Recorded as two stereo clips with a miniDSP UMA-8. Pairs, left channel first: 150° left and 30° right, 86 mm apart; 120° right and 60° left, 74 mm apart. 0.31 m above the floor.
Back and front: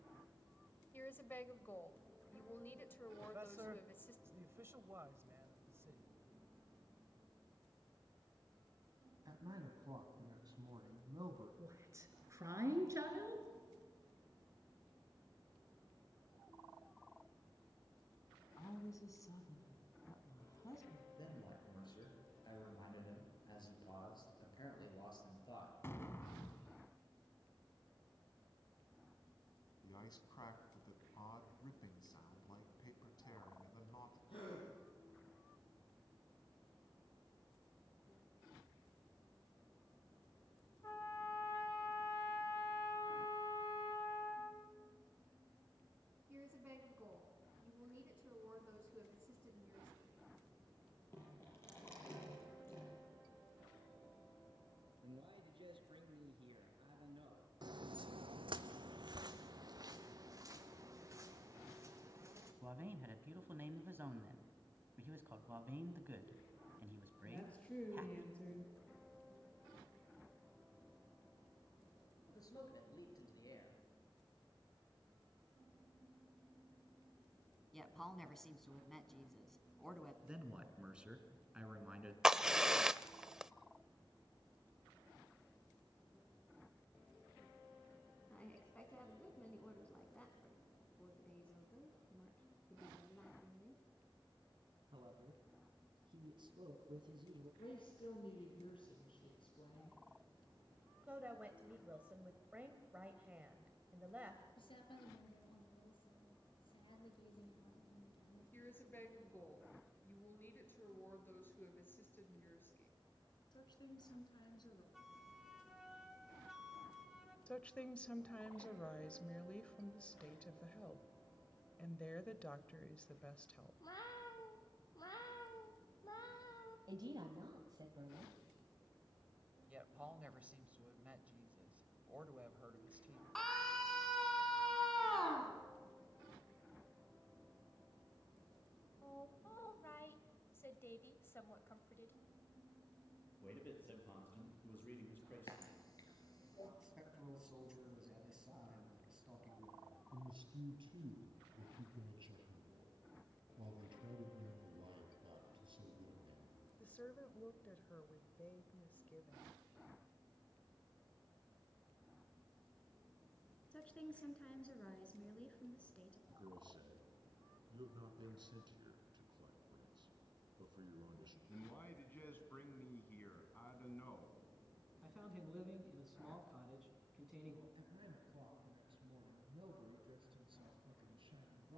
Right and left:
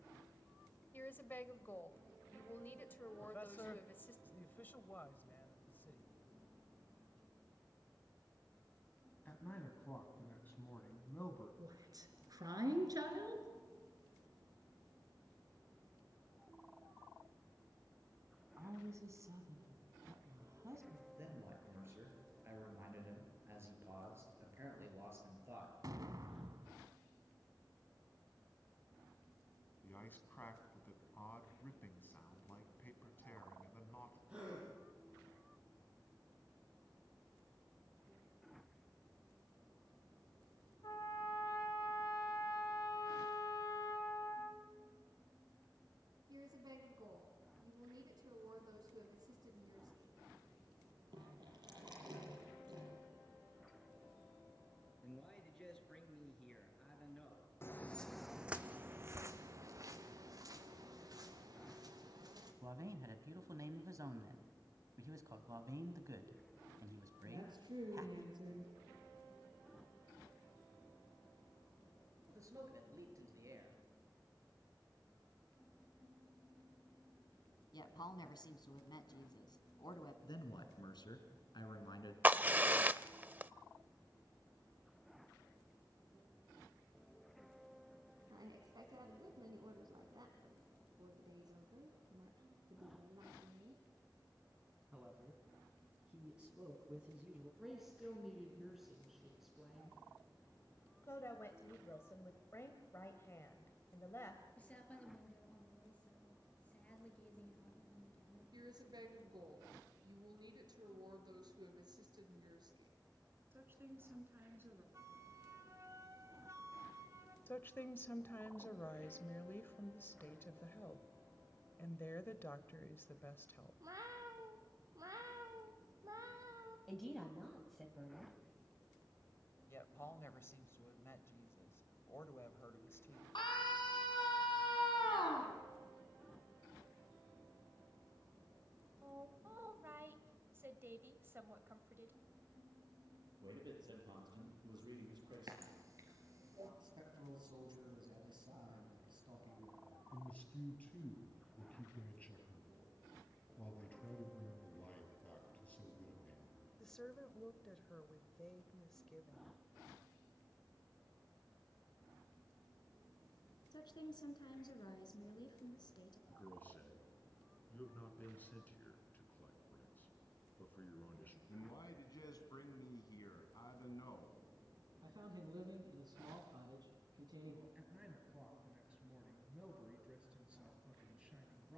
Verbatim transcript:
Here is a bag of gold. You will need it to reward Professor, those who have assisted. The official wise man of the city. At nine o'clock the next morning, Milbert. What? Crying, child? Always a sudden pleasant. Then what, Mercer? I reminded him as he paused, apparently lost in thought. The ice cracked with an odd ripping sound like paper tearing in the knot. Here is a bag of gold. You will need it to reward those who have assisted in your escape. And why did you just bring me here? I don't know. Gauvain had a beautiful name of his own then, for he was called Gauvain the Good, and he was brave, That's true, happy. The smoke that leaped into the air. Yet Paul never seems to have met Jesus, or to have... Then what, Mercer? I reminded... I expect to have a good many orders like that. Before the day is over, Mark could be unlocking. However, he spoke with his usual... I still needed nursing, she explained. Clodagh went to meet Wilson with frank right hand. In the left... He sat by the window on the Wilson, sadly gazing out at him. Here is a bag of gold. You will need it to reward those who have assisted in your escape. Such things sometimes arise. Such things sometimes arise merely from the state of the health, and there the doctor is the best help. Meow, meow, meow. Indeed I'm not, said Bernard. Yet Paul never seems to have met Jesus, or to have heard of his teaching. Ah! Oh, all right, said Davy, somewhat comforted. Wait a bit, said Ponton, who was reading his praise. What spectral soldier was at his side with the stalking whip? And the stew, too, were keeping a check on the while they tried to bring Goliath back to so good a man. The servant looked at her with vague misgiving. Such things sometimes arise merely from the state. The girl said, you have not been sent here to collect grants, but for your own issue. And why did you just bring me here? I don't know. I found him living in a small cottage containing... At nine o'clock the next morning, Milbury dressed himself up in shining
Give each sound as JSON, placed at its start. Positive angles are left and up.
{"t": 0.9, "sound": "a woman speaking", "azimuth_deg": -165, "distance_m": 1.1}
{"t": 3.2, "sound": "a man speaking", "azimuth_deg": -70, "distance_m": 1.1}
{"t": 9.2, "sound": "a man speaking", "azimuth_deg": -55, "distance_m": 2.5}
{"t": 11.6, "sound": "a woman speaking", "azimuth_deg": 25, "distance_m": 4.0}
{"t": 18.6, "sound": "a woman speaking", "azimuth_deg": 105, "distance_m": 3.0}
{"t": 21.1, "sound": "a man speaking", "azimuth_deg": 115, "distance_m": 7.0}
{"t": 25.8, "sound": "an explosion", "azimuth_deg": 90, "distance_m": 1.2}
{"t": 29.8, "sound": "a man speaking", "azimuth_deg": 175, "distance_m": 2.5}
{"t": 34.3, "sound": "a gasp", "azimuth_deg": 135, "distance_m": 9.5}
{"t": 40.8, "sound": "a trumpet", "azimuth_deg": -155, "distance_m": 8.5}
{"t": 46.3, "sound": "a woman speaking", "azimuth_deg": 45, "distance_m": 4.0}
{"t": 51.1, "sound": "dripping", "azimuth_deg": 85, "distance_m": 9.0}
{"t": 55.0, "sound": "a man speaking", "azimuth_deg": -40, "distance_m": 5.5}
{"t": 57.6, "sound": "footsteps", "azimuth_deg": -65, "distance_m": 1.1}
{"t": 62.6, "sound": "a man speaking", "azimuth_deg": 30, "distance_m": 1.8}
{"t": 67.2, "sound": "a woman speaking", "azimuth_deg": 75, "distance_m": 5.5}
{"t": 72.3, "sound": "a man speaking", "azimuth_deg": 105, "distance_m": 5.5}
{"t": 77.7, "sound": "a woman speaking", "azimuth_deg": -125, "distance_m": 2.5}
{"t": 80.2, "sound": "a man speaking", "azimuth_deg": -110, "distance_m": 3.0}
{"t": 82.2, "sound": "a crack", "azimuth_deg": 45, "distance_m": 0.6}
{"t": 88.3, "sound": "a woman speaking", "azimuth_deg": 75, "distance_m": 2.5}
{"t": 94.9, "sound": "a man speaking", "azimuth_deg": -20, "distance_m": 3.5}
{"t": 97.6, "sound": "a woman speaking", "azimuth_deg": 145, "distance_m": 4.0}
{"t": 101.0, "sound": "a woman speaking", "azimuth_deg": -95, "distance_m": 1.7}
{"t": 104.6, "sound": "a woman speaking", "azimuth_deg": 165, "distance_m": 5.0}
{"t": 108.5, "sound": "a woman speaking", "azimuth_deg": 85, "distance_m": 5.0}
{"t": 113.5, "sound": "a woman speaking", "azimuth_deg": 120, "distance_m": 3.5}
{"t": 114.9, "sound": "a flute", "azimuth_deg": 50, "distance_m": 1.8}
{"t": 117.5, "sound": "a woman speaking", "azimuth_deg": -145, "distance_m": 1.1}
{"t": 123.8, "sound": "a cat meowing", "azimuth_deg": 105, "distance_m": 2.5}
{"t": 126.9, "sound": "a woman speaking", "azimuth_deg": -30, "distance_m": 2.0}
{"t": 129.7, "sound": "a woman speaking", "azimuth_deg": -95, "distance_m": 1.5}
{"t": 133.3, "sound": "a scream", "azimuth_deg": -125, "distance_m": 8.0}
{"t": 139.0, "sound": "a woman speaking", "azimuth_deg": 100, "distance_m": 1.8}
{"t": 143.4, "sound": "a man speaking", "azimuth_deg": 80, "distance_m": 7.5}
{"t": 145.5, "sound": "a running tap", "azimuth_deg": 105, "distance_m": 3.5}
{"t": 146.8, "sound": "a man speaking", "azimuth_deg": 55, "distance_m": 7.5}
{"t": 150.1, "sound": "a man speaking", "azimuth_deg": -50, "distance_m": 6.5}
{"t": 156.8, "sound": "a woman speaking", "azimuth_deg": 170, "distance_m": 1.1}
{"t": 163.7, "sound": "a woman speaking", "azimuth_deg": -135, "distance_m": 3.0}
{"t": 166.3, "sound": "a man speaking", "azimuth_deg": -55, "distance_m": 3.5}
{"t": 171.5, "sound": "a man speaking", "azimuth_deg": -145, "distance_m": 2.5}
{"t": 175.0, "sound": "a man speaking", "azimuth_deg": 55, "distance_m": 3.0}
{"t": 177.8, "sound": "a man speaking", "azimuth_deg": -20, "distance_m": 6.0}